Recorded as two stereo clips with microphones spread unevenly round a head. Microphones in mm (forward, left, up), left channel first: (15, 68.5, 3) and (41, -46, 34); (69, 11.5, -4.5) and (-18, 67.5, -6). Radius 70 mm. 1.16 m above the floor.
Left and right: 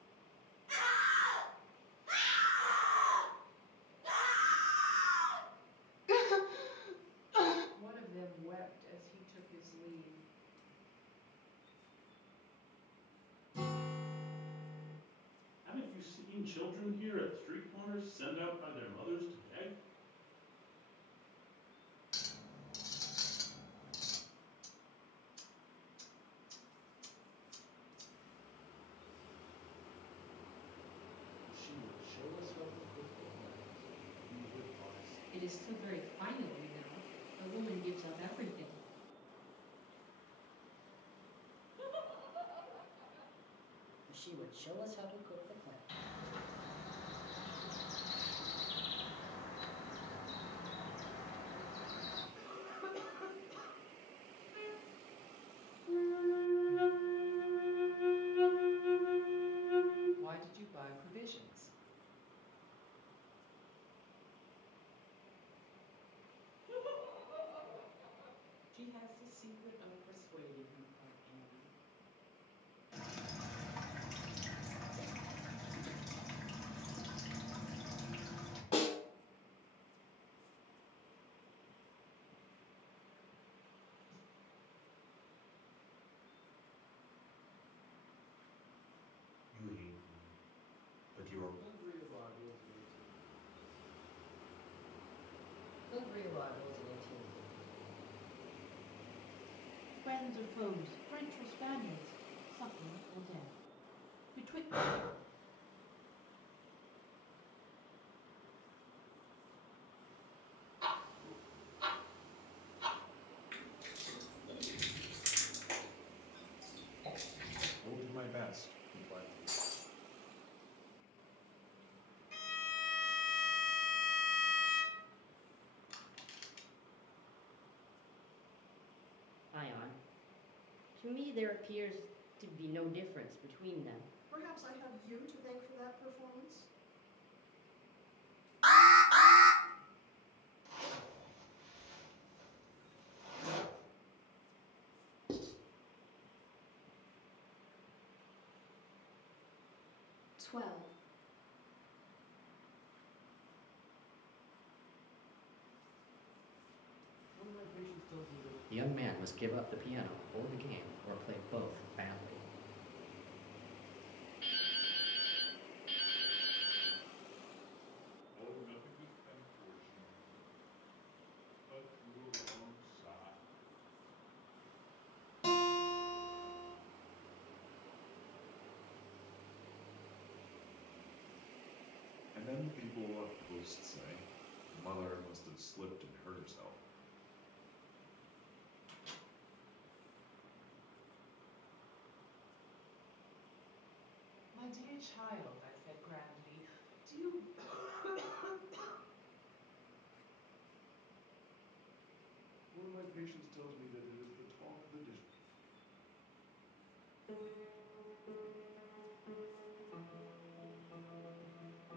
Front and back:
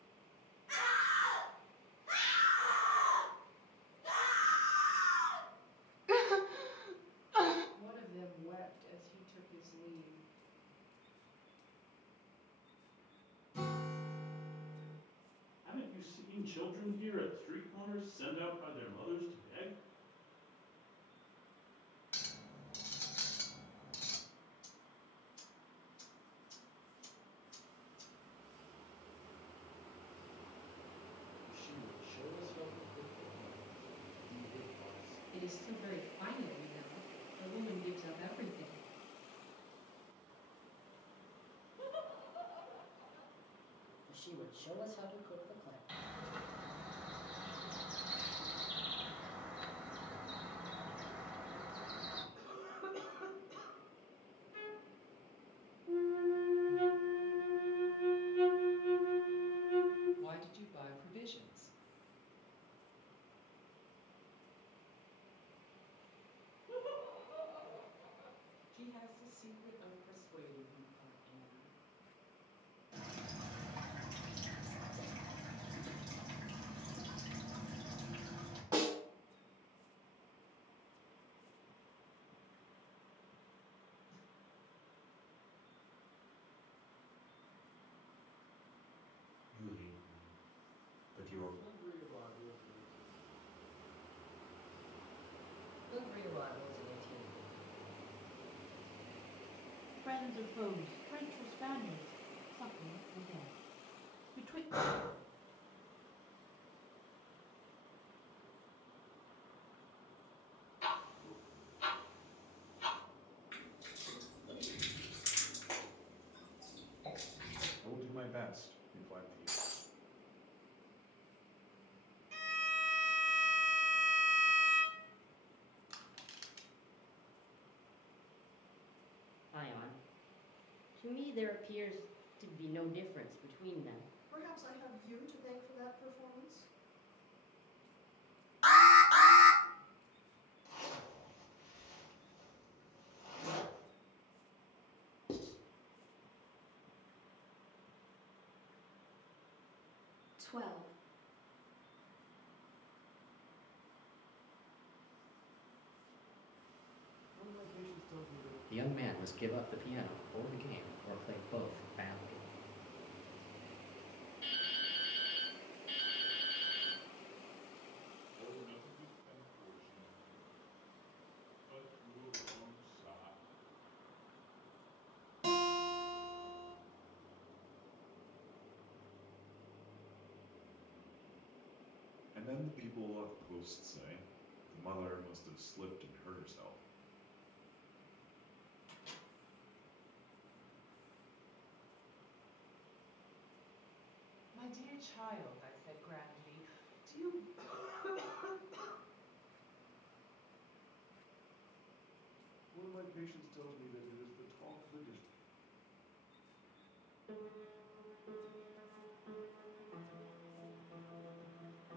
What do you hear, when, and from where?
0.7 s a scream: 125° right, 0.9 m; by 5.5 s 45° right, 4.5 m
6.1 s a gasp: 70° left, 0.6 m
7.8 s a woman speaking: 15° right, 1.2 m
13.5 s a guitar: 115° right, 1.4 m
15.7 s a man speaking: 90° right, 1.7 m
22.1 s a clink: 35° left, 0.7 m
24.6 s ticking: 90° right, 1.6 m
31.5 s a man speaking: 25° right, 1.3 m
35.3 s a woman speaking: 55° right, 1.5 m
41.8 s laughter: 35° right, 0.9 m
44.1 s a man speaking: 50° right, 0.7 m
45.9 s a bird: 70° left, 0.8 m
52.4 s a cough: 175° right, 1.3 m
54.5 s a trumpet: 55° right, 2 m
55.9 s a flute: 145° left, 0.8 m
60.2 s a woman speaking: 5° right, 0.9 m
66.7 s laughter: 55° right, 1.2 m
68.7 s a woman speaking: 40° right, 1.8 m
72.9 s dripping: 175° left, 0.7 m
78.7 s a snare drum: 100° left, 1.2 m
84.1 s a snare drum: 45° right, 0.8 m
89.5 s a man speaking: 75° right, 2 m
91.6 s a man speaking: 80° right, 2 m
95.9 s a man speaking: 140° left, 1.0 m
100.0 s a woman speaking: 135° right, 0.9 m
104.7 s breathing: 15° left, 0.6 m
110.8 s ticking: 25° right, 0.6 m
113.5 s crushing: 95° right, 1.6 m
117.8 s a man speaking: 145° right, 0.6 m
119.5 s breaking glass: 125° right, 0.9 m
122.3 s a violin: 140° left, 0.8 m
125.9 s crushing: 100° left, 1.3 m
129.5 s a man speaking: 55° right, 0.6 m
134.3 s a woman speaking: 45° right, 1.2 m
138.6 s an alarm: 45° right, 0.8 m
140.7 s a zipper: 55° right, 1.1 m
145.3 s writing: 20° right, 0.7 m
150.4 s a woman speaking: 90° left, 0.8 m
157.3 s a man speaking: 150° left, 0.5 m
158.7 s a man speaking: 55° right, 0.6 m
164.4 s dripping: 100° right, 1.4 m
168.3 s a man speaking: straight behind, 1.5 m
172.3 s a finger snap: 105° right, 1.2 m
175.4 s a guitar: 140° left, 0.9 m
182.3 s a man speaking: 170° right, 0.8 m
188.9 s a microwave: 55° right, 0.9 m
194.5 s a woman speaking: 120° right, 1.1 m
197.6 s a cough: 115° right, 1.2 m
202.7 s a man speaking: 65° right, 1.0 m
207.3 s a piano: 170° left, 1.1 m